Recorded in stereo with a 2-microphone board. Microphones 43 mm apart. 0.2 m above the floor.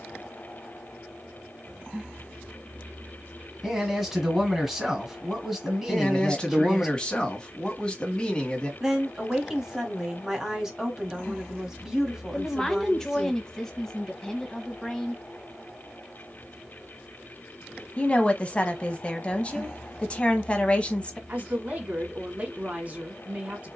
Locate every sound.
3.6 s a man speaking: 10° right (ahead or behind), 1.8 m
5.9 s a man speaking: 20° left (ahead or behind), 1.4 m
8.8 s a woman speaking: 15° right (ahead or behind), 1.4 m
12.3 s a woman speaking: 10° left (ahead or behind), 1.2 m
18.0 s a woman speaking: 25° left (ahead or behind), 1.0 m
21.3 s a woman speaking: 35° right (ahead or behind), 1.8 m